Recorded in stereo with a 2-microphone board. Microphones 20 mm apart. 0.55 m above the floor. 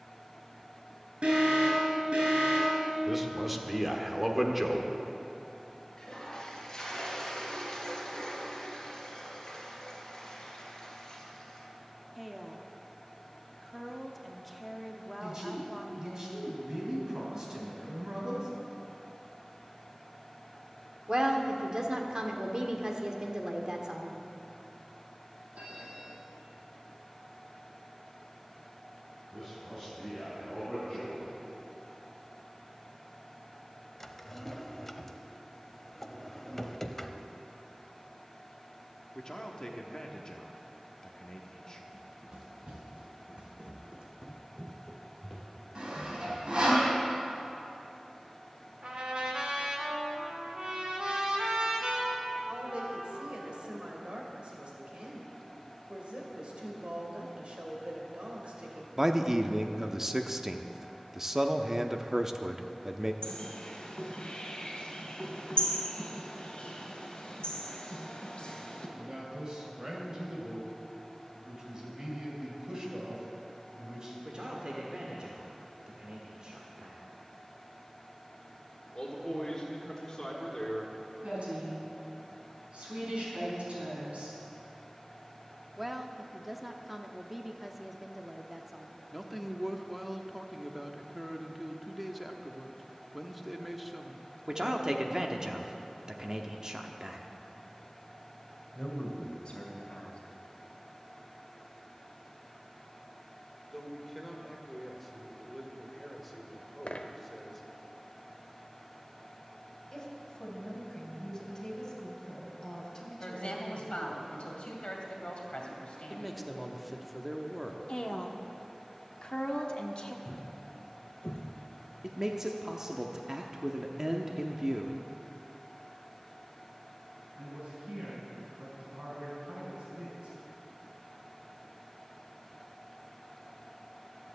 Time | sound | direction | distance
1.2 | an alarm | 60° right (ahead or behind) | 4.5 m
3.1 | a man speaking | 15° right (ahead or behind) | 1.2 m
6.0 | a toilet flushing | 30° left (ahead or behind) | 3 m
12.2 | a woman speaking | 5° right (ahead or behind) | 0.8 m
15.2 | a man speaking | 35° right (ahead or behind) | 3 m
21.1 | a woman speaking | 45° right (ahead or behind) | 1.4 m
25.6 | a bell | 70° right (ahead or behind) | 4 m
29.3 | a man speaking | 25° right (ahead or behind) | 5.5 m
34.0 | a drawer | 20° left (ahead or behind) | 0.6 m
39.1 | a man speaking | 30° left (ahead or behind) | 1.2 m
41.9 | running footsteps | 60° right (ahead or behind) | 3 m
45.8 | sawing | 50° right (ahead or behind) | 3.5 m
48.8 | a trumpet | 55° right (ahead or behind) | 2 m
52.5 | a woman speaking | 65° right (ahead or behind) | 2.5 m
59.0 | a man speaking | 25° right (ahead or behind) | 0.7 m
63.2 | a bird | 50° left (ahead or behind) | 2 m
69.0 | a man speaking | 40° right (ahead or behind) | 3 m
74.2 | a man speaking | 50° right (ahead or behind) | 1.6 m
78.9 | a man speaking | 25° left (ahead or behind) | 1.8 m
81.2 | a woman speaking | 75° right (ahead or behind) | 5 m
85.8 | a woman speaking | 10° right (ahead or behind) | 0.7 m
89.1 | a man speaking | centre (ahead or behind) | 0.8 m
94.5 | a man speaking | 35° right (ahead or behind) | 1.0 m
98.8 | a man speaking | 35° left (ahead or behind) | 2.5 m
103.7 | a man speaking | centre (ahead or behind) | 1.5 m
106.9 | a dropped coin | 75° left (ahead or behind) | 0.7 m
109.9 | a woman speaking | 20° left (ahead or behind) | 2.5 m
113.2 | a woman speaking | 60° left (ahead or behind) | 2.5 m
116.1 | a man speaking | 5° right (ahead or behind) | 0.9 m
117.9 | a woman speaking | 45° left (ahead or behind) | 1.0 m
120.2 | a thud | 45° left (ahead or behind) | 1.6 m
122.0 | a man speaking | 30° right (ahead or behind) | 0.7 m
127.3 | a man speaking | 75° right (ahead or behind) | 4.5 m